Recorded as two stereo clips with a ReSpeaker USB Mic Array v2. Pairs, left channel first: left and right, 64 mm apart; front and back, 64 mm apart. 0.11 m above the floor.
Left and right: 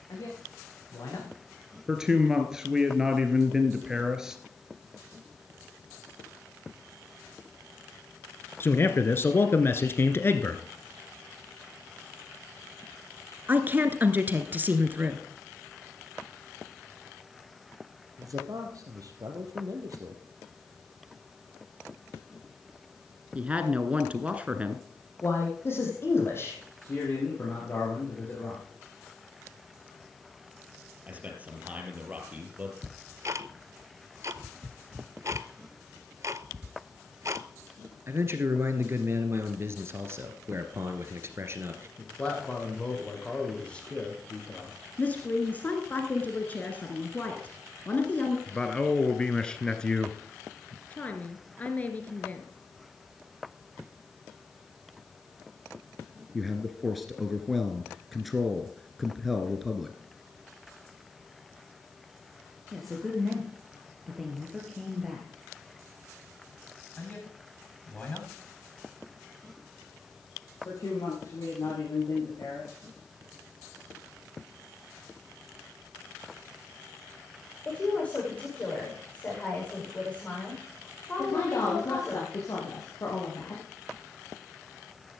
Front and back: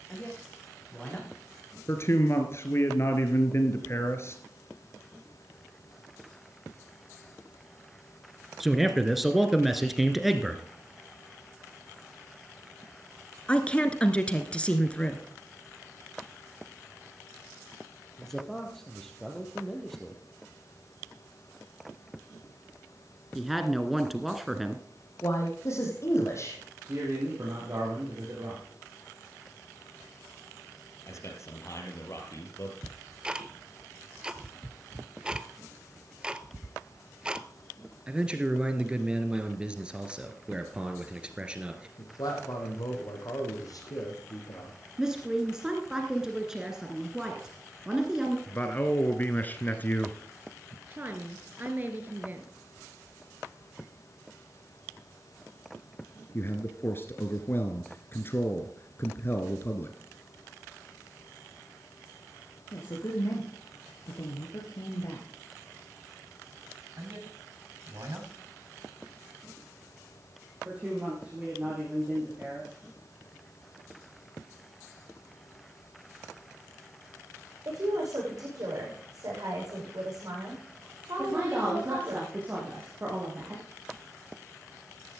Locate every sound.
0.1 s a man speaking: 75° left, 6.5 m
1.9 s a man speaking: 15° right, 1.9 m
8.6 s a man speaking: 95° left, 1.4 m
13.5 s a woman speaking: 60° right, 1.3 m
18.2 s a man speaking: 85° right, 2.5 m
23.4 s a woman speaking: 95° right, 1.2 m
25.2 s a man speaking: 40° left, 4.5 m
26.8 s a man speaking: 145° left, 5 m
31.1 s a man speaking: 30° right, 3.5 m
32.8 s ticking: 105° right, 0.5 m
38.1 s a man speaking: 110° right, 1.6 m
42.0 s a man speaking: 15° left, 4 m
45.0 s a woman speaking: 110° left, 1.6 m
48.5 s a man speaking: 25° left, 1.2 m
50.9 s a woman speaking: 140° left, 1.8 m
56.3 s a man speaking: 5° right, 1.4 m
62.7 s a woman speaking: straight ahead, 2.5 m
67.0 s a man speaking: 155° left, 10 m
70.7 s a man speaking: 115° left, 5 m
77.7 s a woman speaking: 160° left, 9 m
81.2 s a woman speaking: 125° left, 5 m